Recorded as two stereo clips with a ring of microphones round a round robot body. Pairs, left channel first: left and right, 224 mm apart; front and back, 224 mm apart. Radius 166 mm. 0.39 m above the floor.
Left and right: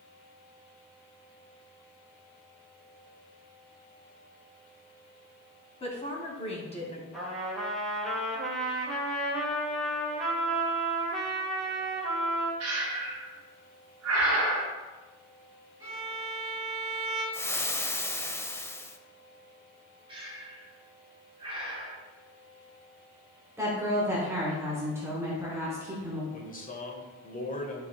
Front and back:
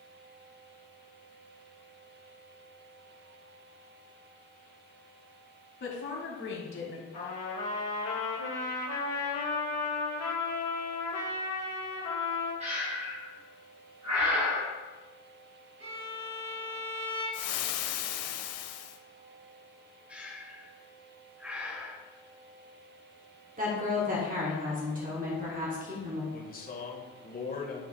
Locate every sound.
5.8 s a woman speaking: 30° left, 2.5 m
7.1 s a trumpet: straight ahead, 2.5 m
12.6 s breathing: 110° right, 1.2 m
15.8 s a violin: 165° right, 3 m
17.3 s frying: 10° left, 0.7 m
20.1 s breathing: 105° right, 1.4 m
23.6 s a woman speaking: 160° right, 1.3 m
26.3 s a man speaking: 45° left, 1.5 m